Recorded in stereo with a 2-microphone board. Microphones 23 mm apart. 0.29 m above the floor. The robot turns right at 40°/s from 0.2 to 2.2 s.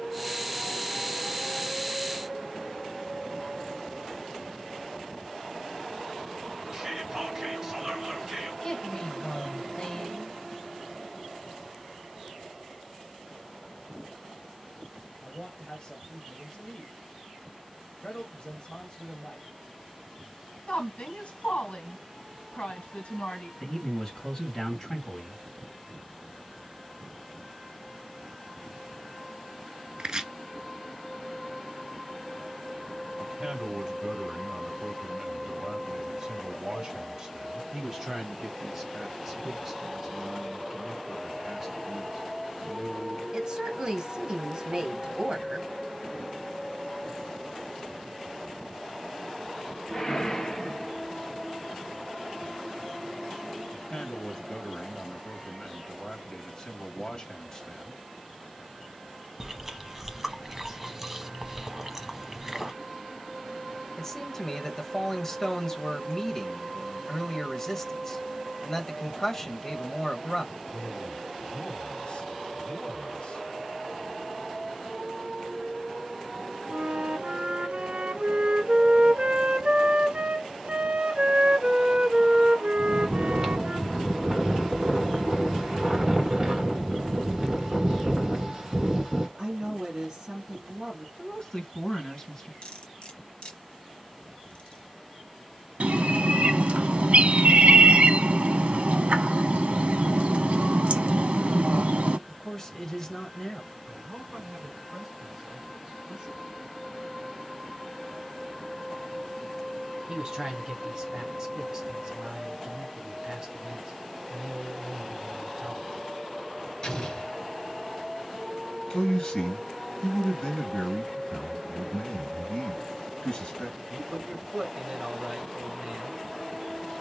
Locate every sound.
6.7 s whispering: 20° right (ahead or behind), 1.6 m
8.6 s a woman speaking: 25° left (ahead or behind), 1.0 m
15.2 s a man speaking: 35° left (ahead or behind), 1.1 m
20.7 s a woman speaking: 60° left (ahead or behind), 2 m
23.6 s a man speaking: 25° left (ahead or behind), 2.5 m
30.0 s chopping: 35° right (ahead or behind), 0.6 m
33.2 s a man speaking: 30° right (ahead or behind), 1.4 m
37.7 s a man speaking: 15° right (ahead or behind), 1.8 m
43.3 s a woman speaking: 30° right (ahead or behind), 2 m
49.9 s a whoosh: 20° left (ahead or behind), 1.5 m
53.7 s a man speaking: 30° left (ahead or behind), 1.6 m
59.4 s chewing: 10° right (ahead or behind), 0.8 m
64.0 s a man speaking: 20° left (ahead or behind), 1.2 m
70.7 s a man speaking: 45° left (ahead or behind), 2 m
76.7 s a flute: 55° right (ahead or behind), 0.8 m
82.8 s snoring: 15° right (ahead or behind), 2 m
89.4 s a woman speaking: 30° right (ahead or behind), 2.5 m
91.2 s a woman speaking: 30° left (ahead or behind), 2.5 m
92.6 s cutlery clinking: 50° left (ahead or behind), 1.2 m
95.8 s a bird: 70° right (ahead or behind), 0.6 m
102.3 s a man speaking: 25° left (ahead or behind), 0.9 m
103.9 s a man speaking: 25° right (ahead or behind), 2 m
110.1 s a man speaking: 25° right (ahead or behind), 2.5 m
116.8 s an explosion: 35° left (ahead or behind), 2 m
118.9 s a man speaking: 40° left (ahead or behind), 1.8 m
123.9 s a man speaking: 20° right (ahead or behind), 1.3 m